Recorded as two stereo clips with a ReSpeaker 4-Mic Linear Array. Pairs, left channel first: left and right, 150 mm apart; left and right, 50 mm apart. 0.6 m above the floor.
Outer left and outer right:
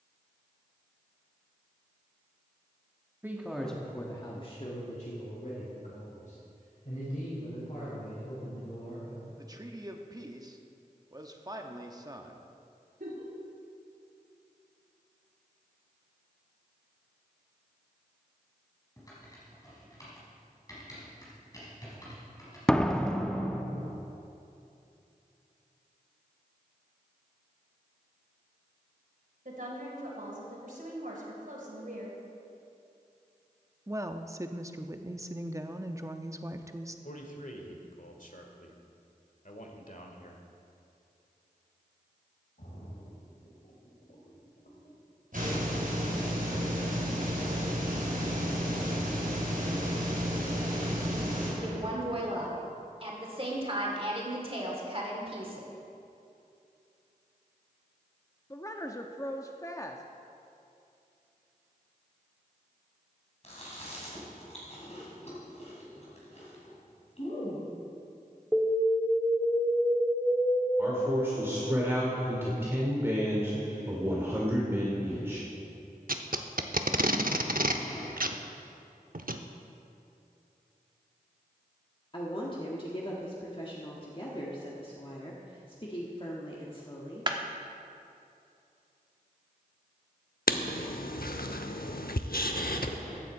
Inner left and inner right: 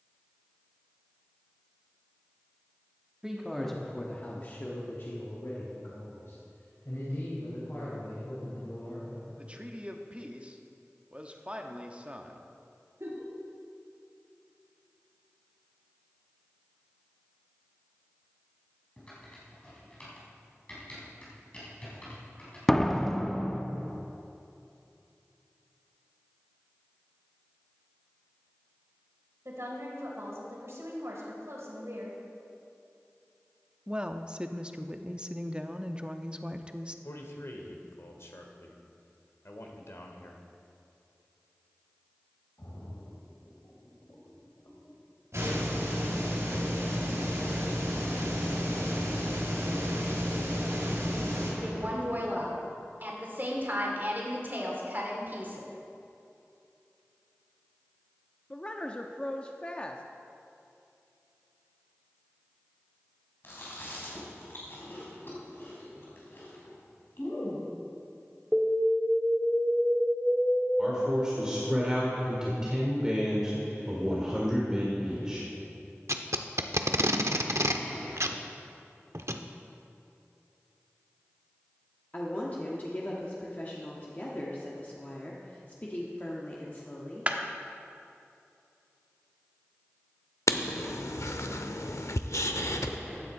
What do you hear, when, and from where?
3.2 s a man speaking: 15° right (ahead or behind), 1.3 m; by 9.3 s 60° left (ahead or behind), 6 m
9.4 s a man speaking: 25° right (ahead or behind), 0.9 m
13.0 s a giggle: 70° right (ahead or behind), 3 m
19.0 s typing on a keyboard: 25° left (ahead or behind), 4 m
22.7 s a door slam: 5° left (ahead or behind), 0.6 m
29.4 s a woman speaking: 70° right (ahead or behind), 3 m
33.9 s a woman speaking: 20° right (ahead or behind), 0.6 m
37.0 s a man speaking: 60° left (ahead or behind), 1.7 m
42.6 s a splash: 65° left (ahead or behind), 1.8 m
45.3 s a hiss: 70° right (ahead or behind), 4 m
51.6 s a woman speaking: 40° right (ahead or behind), 2 m
58.5 s a woman speaking: 20° left (ahead or behind), 0.6 m
63.4 s chewing: 50° left (ahead or behind), 3.5 m
68.5 s an alarm: 5° left (ahead or behind), 1.9 m
70.8 s a man speaking: 15° right (ahead or behind), 1.9 m
76.1 s tape being pulled: 70° right (ahead or behind), 0.7 m
82.1 s a woman speaking: 35° left (ahead or behind), 1.4 m
87.3 s a clap: 30° right (ahead or behind), 1.0 m
90.5 s writing: 80° left, 0.7 m